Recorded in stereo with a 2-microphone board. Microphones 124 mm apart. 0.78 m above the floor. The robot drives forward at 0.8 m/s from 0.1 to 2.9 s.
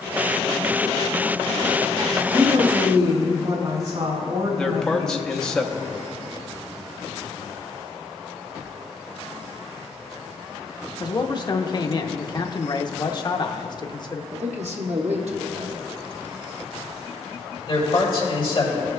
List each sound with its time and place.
2.3 s a woman speaking: 65° right (ahead or behind), 2 m; by 5.5 s 70° right (ahead or behind), 2.0 m
4.6 s a man speaking: 5° left (ahead or behind), 0.8 m
11.0 s a man speaking: 40° left (ahead or behind), 0.6 m
14.3 s a man speaking: 65° right (ahead or behind), 1.2 m
17.7 s a man speaking: 40° left (ahead or behind), 3.5 m